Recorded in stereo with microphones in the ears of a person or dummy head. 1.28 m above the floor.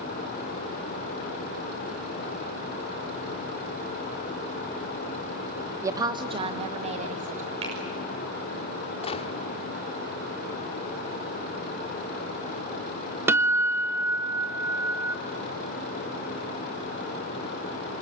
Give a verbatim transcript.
The Apostle John never made any such.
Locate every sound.
5.8 s a woman speaking: 15° right (ahead or behind), 1.2 m; by 7.5 s 40° right (ahead or behind), 2.5 m
7.6 s a finger snap: 30° right (ahead or behind), 6 m
9.0 s a gunshot: 35° left (ahead or behind), 1.1 m
13.3 s a guitar: 10° right (ahead or behind), 0.6 m